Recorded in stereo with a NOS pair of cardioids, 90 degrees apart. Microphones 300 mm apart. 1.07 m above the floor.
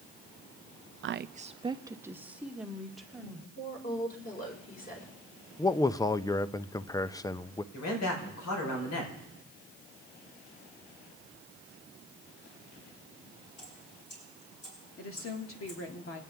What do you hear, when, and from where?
1.0 s a woman speaking: 45° right, 0.5 m; by 3.5 s straight ahead, 2.5 m
3.6 s a woman speaking: 30° left, 5 m
5.6 s a man speaking: 15° left, 0.5 m
7.7 s a man speaking: 65° left, 4 m
13.6 s dripping: 35° left, 8 m
15.0 s a woman speaking: 50° left, 2 m